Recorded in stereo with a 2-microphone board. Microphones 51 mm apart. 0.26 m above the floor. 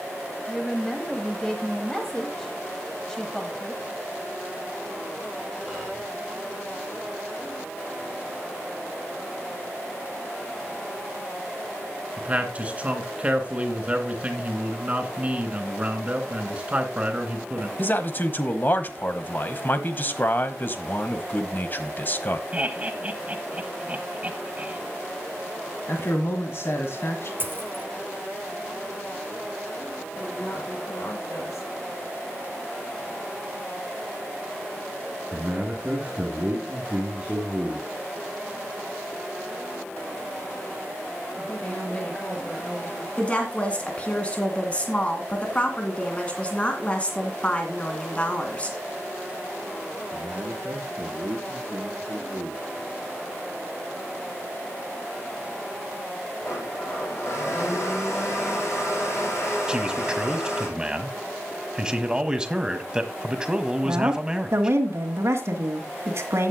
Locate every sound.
0.4 s a woman speaking: 10° left (ahead or behind), 1.3 m
5.7 s whispering: 15° right (ahead or behind), 7 m
12.2 s a man speaking: 25° right (ahead or behind), 2.5 m
17.8 s a man speaking: 40° left (ahead or behind), 1.2 m
22.5 s laughter: 30° right (ahead or behind), 1.4 m
25.9 s a man speaking: 55° left (ahead or behind), 1.6 m
27.4 s a dropped coin: 40° right (ahead or behind), 0.9 m
30.1 s a woman speaking: 75° left (ahead or behind), 7 m
35.3 s a man speaking: 20° right (ahead or behind), 2.5 m
41.3 s a woman speaking: 30° left (ahead or behind), 7.5 m
43.2 s a woman speaking: 25° left (ahead or behind), 2.5 m
50.1 s a man speaking: 55° right (ahead or behind), 3 m
56.4 s a blender: 60° left (ahead or behind), 6.5 m
59.7 s a man speaking: 15° right (ahead or behind), 1.5 m
63.9 s a woman speaking: 60° right (ahead or behind), 2.5 m